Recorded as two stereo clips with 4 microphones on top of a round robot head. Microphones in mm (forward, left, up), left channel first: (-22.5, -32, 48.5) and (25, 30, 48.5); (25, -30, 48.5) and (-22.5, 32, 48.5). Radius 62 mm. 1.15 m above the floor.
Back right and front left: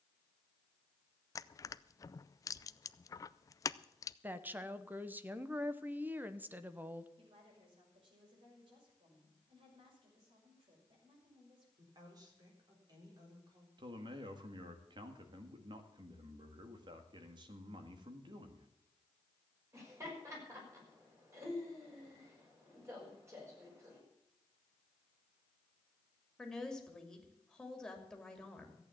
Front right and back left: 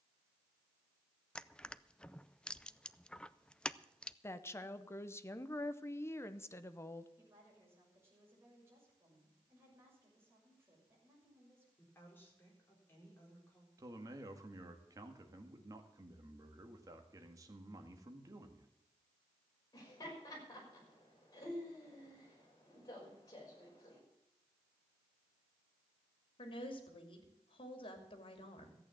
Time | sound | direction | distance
1.4 | crushing | 125° right | 0.5 m
4.2 | a woman speaking | 5° right | 0.9 m
7.2 | a woman speaking | 70° left | 6.5 m
11.8 | a woman speaking | 15° left | 4.5 m
13.8 | a man speaking | 80° left | 1.8 m
19.7 | laughter | 5° right | 6 m
26.4 | a woman speaking | 45° right | 2.5 m